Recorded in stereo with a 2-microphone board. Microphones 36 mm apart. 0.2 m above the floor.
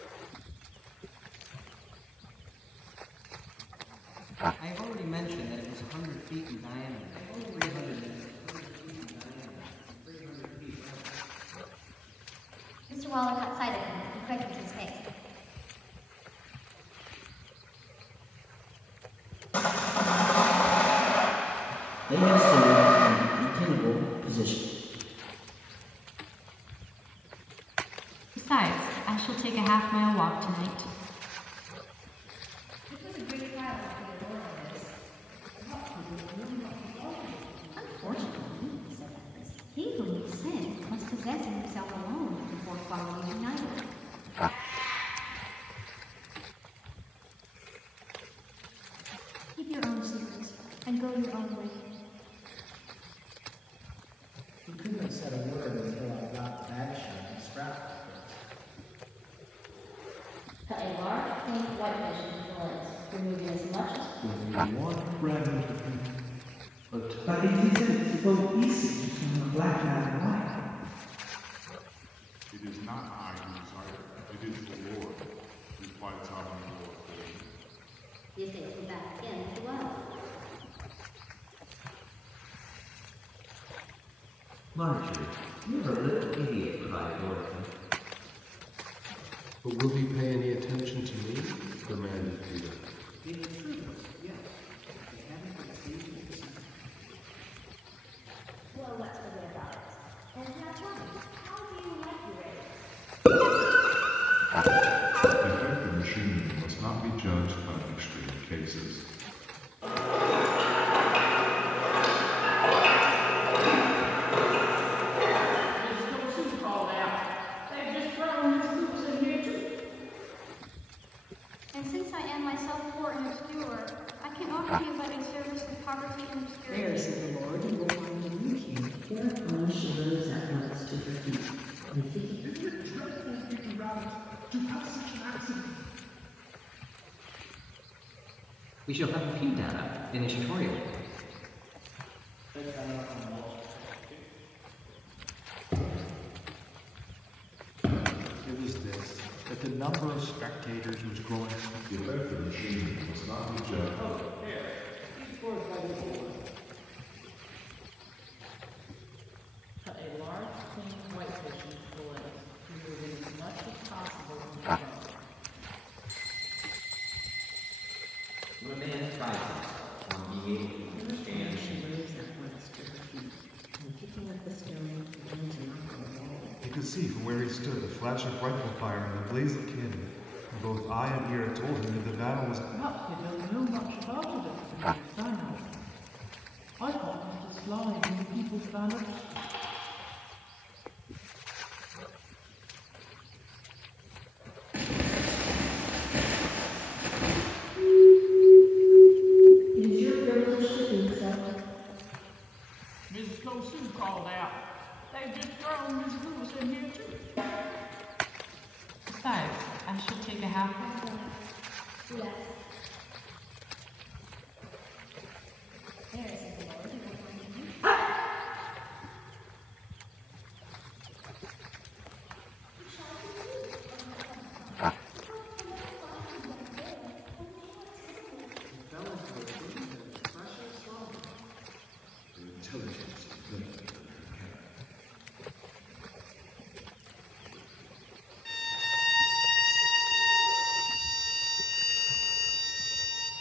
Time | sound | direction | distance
4.6 | a man speaking | 10° left (ahead or behind) | 1.5 m
7.1 | a man speaking | 55° right (ahead or behind) | 3 m
12.9 | a woman speaking | 5° left (ahead or behind) | 1.3 m
19.5 | sawing | 35° left (ahead or behind) | 1.8 m
22.1 | a man speaking | 55° right (ahead or behind) | 2.5 m
28.4 | a woman speaking | 40° left (ahead or behind) | 1.2 m
32.9 | a woman speaking | 25° right (ahead or behind) | 4 m
35.6 | a woman speaking | 35° right (ahead or behind) | 3 m
37.8 | a woman speaking | 25° right (ahead or behind) | 1.6 m
44.5 | a cat meowing | 70° right (ahead or behind) | 3 m
49.6 | a woman speaking | 30° right (ahead or behind) | 1.3 m
54.7 | a man speaking | 20° right (ahead or behind) | 2.5 m
60.7 | a woman speaking | 70° right (ahead or behind) | 4.5 m
64.2 | a man speaking | 30° right (ahead or behind) | 1.2 m
67.3 | a man speaking | 70° right (ahead or behind) | 3.5 m
72.5 | a man speaking | 5° left (ahead or behind) | 1.4 m
78.4 | a woman speaking | 40° right (ahead or behind) | 2.5 m
84.8 | a man speaking | 10° right (ahead or behind) | 2.5 m
89.6 | a man speaking | 5° right (ahead or behind) | 1.2 m
93.2 | a man speaking | 40° right (ahead or behind) | 1.8 m
98.7 | a woman speaking | 15° right (ahead or behind) | 4 m
103.2 | a scream | 20° right (ahead or behind) | 1.3 m
105.4 | a man speaking | 30° right (ahead or behind) | 1.9 m
109.8 | dishes clattering | 25° right (ahead or behind) | 3.5 m
115.8 | a woman speaking | 45° right (ahead or behind) | 2.5 m
121.7 | a woman speaking | 35° left (ahead or behind) | 1.2 m
126.7 | a woman speaking | 5° right (ahead or behind) | 1.9 m
129.1 | a woman speaking | 35° right (ahead or behind) | 2 m
132.4 | a man speaking | 45° right (ahead or behind) | 3 m
138.9 | a man speaking | 35° right (ahead or behind) | 1.6 m
142.6 | hammering | 40° right (ahead or behind) | 2.5 m
148.5 | a man speaking | 5° right (ahead or behind) | 1.0 m
151.9 | a man speaking | 65° right (ahead or behind) | 5 m
153.9 | a man speaking | 25° right (ahead or behind) | 1.7 m
159.8 | a woman speaking | 60° right (ahead or behind) | 2.5 m
166.1 | tapping | 70° right (ahead or behind) | 4 m
168.6 | a man speaking | 55° right (ahead or behind) | 2.5 m
171.0 | a woman speaking | 5° right (ahead or behind) | 2 m
176.6 | a man speaking | 10° left (ahead or behind) | 1.0 m
182.7 | a woman speaking | 50° right (ahead or behind) | 1.9 m
189.1 | a dropped coin | 75° right (ahead or behind) | 2 m
194.7 | crumpling | 50° right (ahead or behind) | 1.0 m
197.8 | an alarm | 30° right (ahead or behind) | 1.1 m
199.8 | a woman speaking | 70° right (ahead or behind) | 3 m
203.1 | a woman speaking | 30° left (ahead or behind) | 1.1 m
207.4 | a snare drum | 45° right (ahead or behind) | 4.5 m
209.1 | a woman speaking | 30° left (ahead or behind) | 1.1 m
210.8 | a woman speaking | 40° right (ahead or behind) | 3 m
216.1 | a woman speaking | 35° right (ahead or behind) | 1.7 m
217.8 | a dog barking | 60° right (ahead or behind) | 0.9 m
222.8 | a woman speaking | 35° right (ahead or behind) | 5 m
228.7 | a man speaking | 30° right (ahead or behind) | 1.9 m
232.3 | a man speaking | centre (ahead or behind) | 2.5 m
238.4 | a violin | centre (ahead or behind) | 0.8 m